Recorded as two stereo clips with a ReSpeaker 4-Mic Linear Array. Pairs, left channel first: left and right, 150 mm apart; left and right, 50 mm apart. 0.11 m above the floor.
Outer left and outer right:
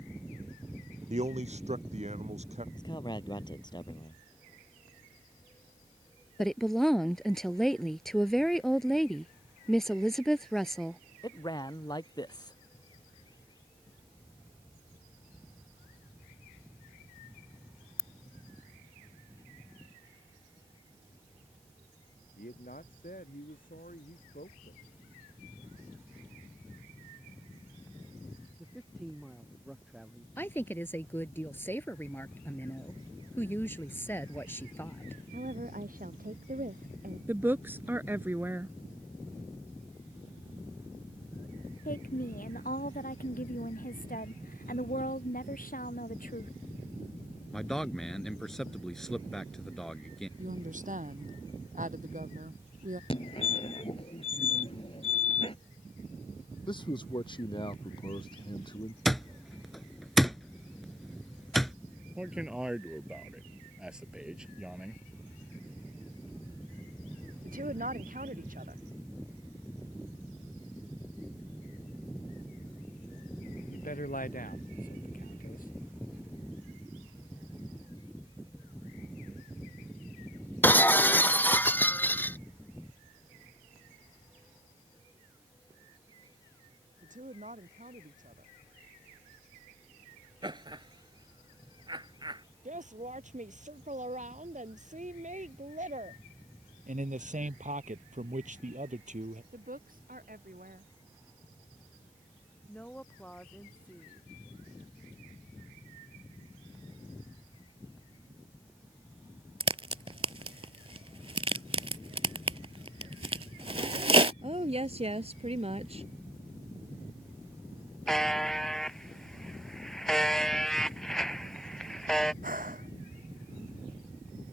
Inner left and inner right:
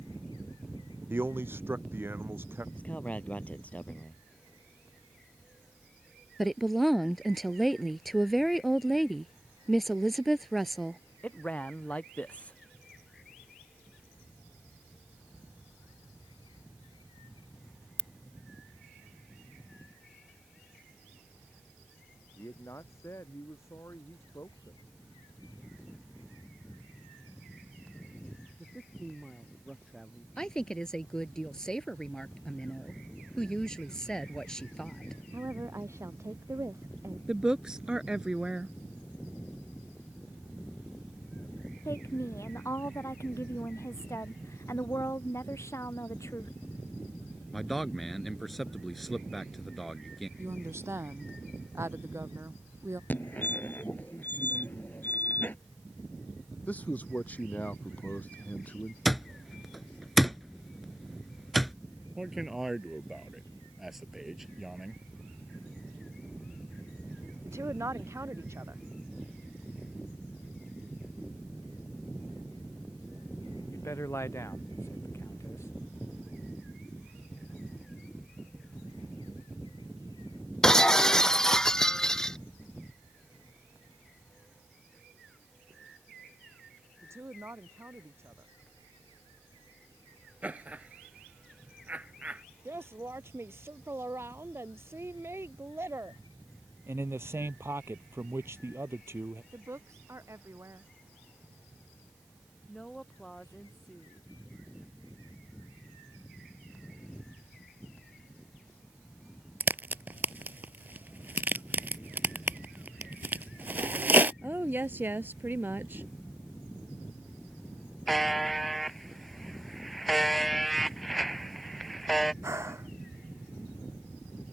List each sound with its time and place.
1.1 s a man speaking: 55° right (ahead or behind)
2.8 s a man speaking: 30° left (ahead or behind)
6.4 s a woman speaking: 5° left (ahead or behind)
11.2 s a man speaking: 30° left (ahead or behind)
18.0 s a ringtone: 20° left (ahead or behind)
22.4 s a man speaking: 80° left
28.6 s a man speaking: centre (ahead or behind)
30.4 s a woman speaking: 15° left (ahead or behind)
35.3 s a woman speaking: 85° right
37.3 s a woman speaking: 15° right (ahead or behind)
41.9 s a woman speaking: 85° left
47.5 s a man speaking: 5° left (ahead or behind)
50.4 s a woman speaking: 65° right (ahead or behind)
53.1 s a fire alarm: 40° left (ahead or behind)
56.7 s a man speaking: 35° left (ahead or behind)
59.0 s an alarm clock: centre (ahead or behind)
62.2 s a man speaking: 5° right (ahead or behind)
67.4 s a woman speaking: 80° right
73.7 s a man speaking: 80° left
80.6 s breaking glass: 15° left (ahead or behind)
87.0 s a woman speaking: 65° right (ahead or behind)
90.4 s laughter: 35° right (ahead or behind)
92.7 s a woman speaking: 60° right (ahead or behind)
96.9 s a man speaking: 65° right (ahead or behind)
99.5 s a woman speaking: 85° right
102.7 s a woman speaking: 10° left (ahead or behind)
109.6 s a crack: 40° right (ahead or behind)
114.4 s a woman speaking: 45° right (ahead or behind)
118.1 s a buzzer: 5° left (ahead or behind)
122.4 s breathing: 80° right